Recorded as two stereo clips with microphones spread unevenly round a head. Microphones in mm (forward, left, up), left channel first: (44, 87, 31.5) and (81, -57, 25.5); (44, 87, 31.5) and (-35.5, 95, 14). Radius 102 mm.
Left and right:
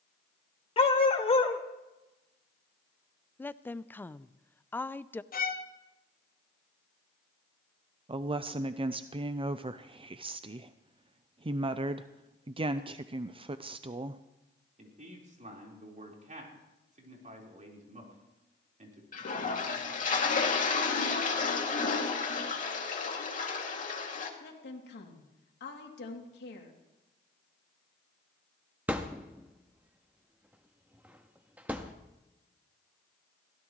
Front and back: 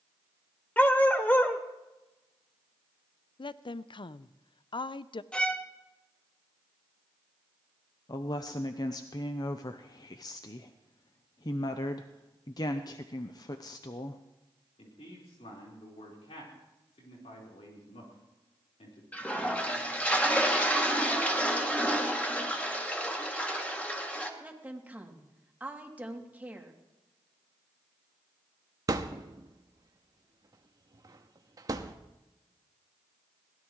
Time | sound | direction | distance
0.8 | a dog barking | 55° left | 1.8 m
3.4 | a woman speaking | 25° left | 0.5 m
5.3 | a violin | 75° left | 1.2 m
8.1 | a woman speaking | 40° right | 0.6 m
14.8 | a man speaking | 35° right | 4.5 m
19.1 | a toilet flushing | 70° left | 2.5 m
24.4 | a woman speaking | 105° left | 3 m
28.9 | a thud | 155° right | 0.7 m